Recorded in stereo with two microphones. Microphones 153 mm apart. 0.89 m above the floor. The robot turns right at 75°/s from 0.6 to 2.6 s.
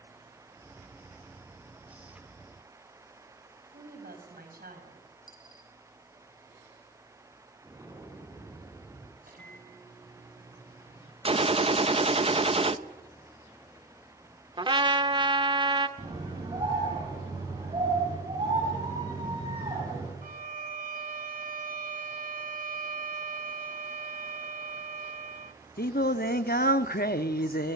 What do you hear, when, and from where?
3.7 s a woman speaking: 85° right, 6 m
5.3 s a dropped coin: 60° left (ahead or behind), 2.5 m
7.6 s an explosion: 20° right (ahead or behind), 5 m
9.2 s a microwave: 70° right (ahead or behind), 6 m
11.2 s a gunshot: 40° right (ahead or behind), 1.0 m
14.6 s a trumpet: 30° right (ahead or behind), 1.3 m
16.0 s a scream: 35° right (ahead or behind), 6 m
20.2 s a violin: 65° right (ahead or behind), 1.3 m
25.8 s singing: 90° left, 1.0 m